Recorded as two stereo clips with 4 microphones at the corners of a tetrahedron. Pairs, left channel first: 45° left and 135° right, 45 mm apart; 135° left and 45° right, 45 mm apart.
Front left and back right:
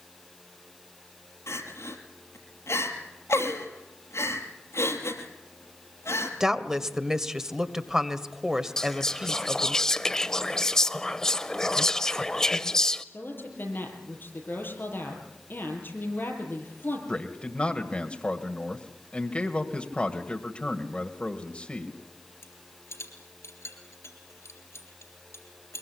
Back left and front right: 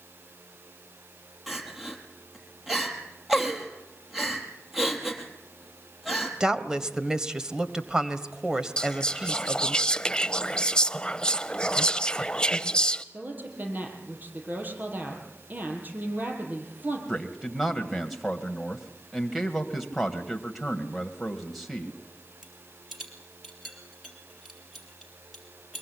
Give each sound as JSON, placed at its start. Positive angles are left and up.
{"t": 1.5, "sound": "crying", "azimuth_deg": 40, "distance_m": 3.0}
{"t": 6.4, "sound": "a woman speaking", "azimuth_deg": -80, "distance_m": 1.5}
{"t": 8.8, "sound": "whispering", "azimuth_deg": 100, "distance_m": 0.9}
{"t": 13.1, "sound": "a woman speaking", "azimuth_deg": 5, "distance_m": 6.0}
{"t": 17.1, "sound": "a man speaking", "azimuth_deg": 45, "distance_m": 1.6}
{"t": 22.4, "sound": "a rattle", "azimuth_deg": 40, "distance_m": 3.5}